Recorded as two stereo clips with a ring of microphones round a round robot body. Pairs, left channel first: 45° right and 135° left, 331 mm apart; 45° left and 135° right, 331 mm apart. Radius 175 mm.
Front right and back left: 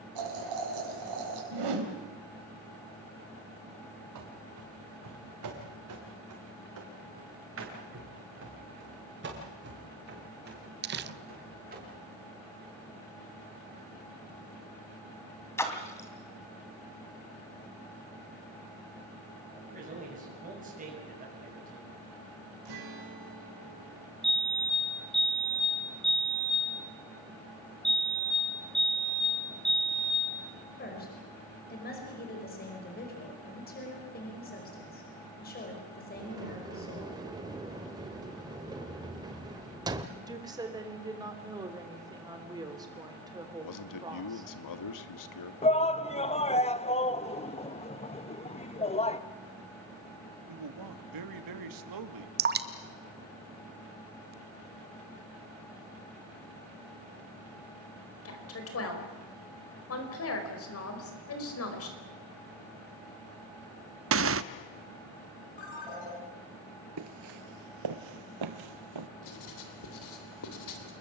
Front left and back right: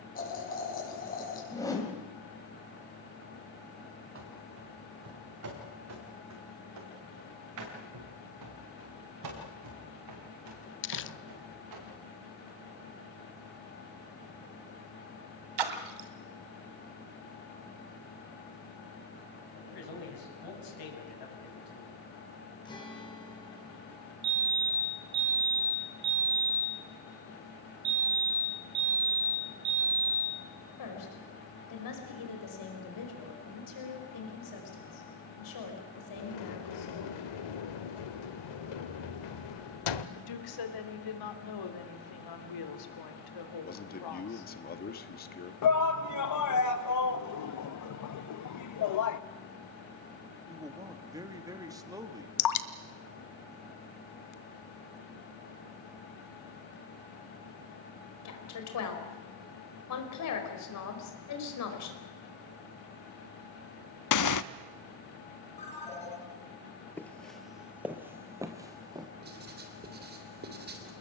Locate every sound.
0.1 s boiling: 110° left, 6.5 m
1.5 s a whoosh: 125° left, 3.5 m
4.2 s running footsteps: 170° left, 4.5 m; by 11.8 s 160° right, 8 m
10.8 s crumpling: 85° left, 0.7 m
15.6 s a splash: 125° right, 2 m
19.6 s a man speaking: 70° left, 7 m
22.6 s a guitar: 120° left, 5 m
24.2 s a fire alarm: 135° right, 8 m
30.8 s a woman speaking: 20° left, 5.5 m
36.2 s a sliding door: 55° left, 1.3 m
40.1 s a woman speaking: 55° left, 3 m
43.6 s a man speaking: 20° right, 1.6 m
45.6 s a shout: 25° left, 1.2 m
50.5 s a man speaking: 145° left, 1.9 m
52.4 s dripping: 75° left, 0.9 m
58.2 s a woman speaking: 5° left, 4.5 m
64.1 s tearing paper: 85° left, 0.6 m
65.6 s a ringtone: 25° right, 6 m
67.0 s footsteps: 125° left, 1.0 m; by 69.1 s 145° left, 1.8 m
69.2 s writing: 75° right, 3.5 m